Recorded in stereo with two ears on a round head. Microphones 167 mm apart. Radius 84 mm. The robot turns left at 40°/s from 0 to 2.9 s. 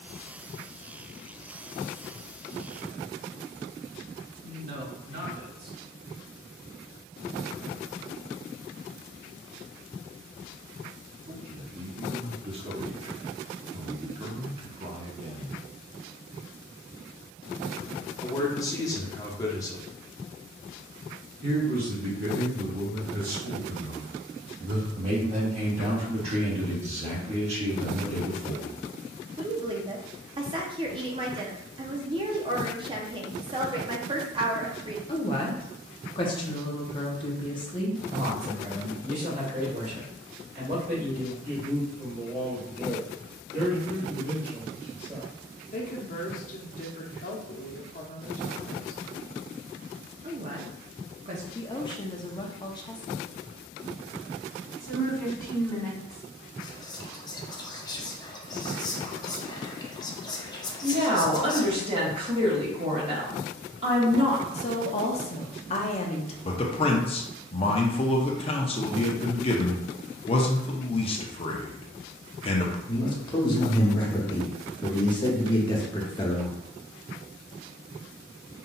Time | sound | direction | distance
4.4 | a man speaking | 50° right (ahead or behind) | 1.5 m
11.3 | a man speaking | 30° right (ahead or behind) | 0.8 m
18.2 | a man speaking | 20° left (ahead or behind) | 0.9 m
21.4 | a man speaking | 55° right (ahead or behind) | 1.5 m
24.9 | a man speaking | 35° right (ahead or behind) | 1.5 m
29.4 | a woman speaking | 25° right (ahead or behind) | 0.6 m
35.1 | a woman speaking | 25° left (ahead or behind) | 0.8 m
38.1 | a man speaking | 40° right (ahead or behind) | 2 m
41.4 | a man speaking | 30° right (ahead or behind) | 2 m
45.7 | a woman speaking | 45° left (ahead or behind) | 0.9 m
50.2 | a woman speaking | 40° right (ahead or behind) | 0.7 m
51.5 | a woman speaking | 25° left (ahead or behind) | 0.6 m
54.8 | a woman speaking | 25° left (ahead or behind) | 2.0 m
56.6 | whispering | 20° left (ahead or behind) | 0.8 m
60.8 | a woman speaking | 30° right (ahead or behind) | 1.3 m
64.5 | a woman speaking | 35° left (ahead or behind) | 0.6 m
66.5 | a man speaking | 30° left (ahead or behind) | 0.7 m
72.9 | a man speaking | 25° left (ahead or behind) | 1.1 m